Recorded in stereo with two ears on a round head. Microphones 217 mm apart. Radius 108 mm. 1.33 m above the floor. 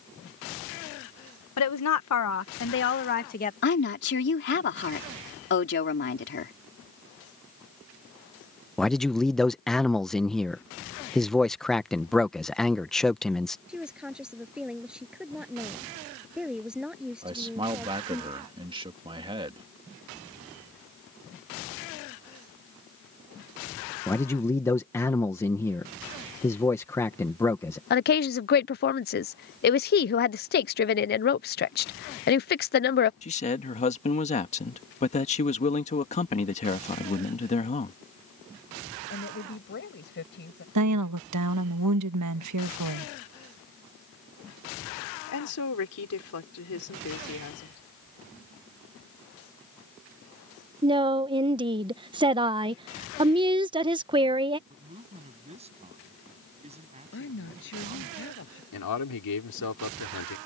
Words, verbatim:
But it was not far off, and they all arrived together. I'm not sure you have a heart, Ojo reminded her. Why did you lead those animals in here? His voice cracked and broke as anger choked him and... She was conscious of a feeling which she could not name. Billy was not used to I smiled back at her and shook my head. Why did you lead those animals in here? His voice cracked and broke as... On occasions of great performances, it was he who had the stakes driven in and ropes stretched, and who fixed the number of... She said her husband was absent, but that she was willing to accompany the terrified women to their home. And it would be Brayley's fifteenth... Diana looked down on the wounded man fearfully. And so Ricky deflected his enthusiasm. No, indeed, said I, amused at his query. I'm not sure. In autumn, he gave himself up to hunting.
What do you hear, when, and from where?
1.6 s a woman speaking: 75° left (ahead or behind); by 3.5 s 35° left (ahead or behind)
3.6 s a woman speaking: 50° left (ahead or behind)
8.8 s a man speaking: centre (ahead or behind)
13.7 s a woman speaking: 5° right (ahead or behind)
17.2 s a man speaking: 20° right (ahead or behind)
24.1 s a man speaking: 10° left (ahead or behind)
27.9 s a woman speaking: 40° left (ahead or behind)
33.2 s a man speaking: 30° left (ahead or behind)
39.1 s a woman speaking: 45° left (ahead or behind)
40.8 s a woman speaking: 80° right
45.3 s a woman speaking: 70° left (ahead or behind)
50.8 s a woman speaking: 20° right (ahead or behind)
54.7 s a man speaking: 25° right (ahead or behind)
57.1 s a woman speaking: 50° left (ahead or behind)
58.7 s a man speaking: 85° left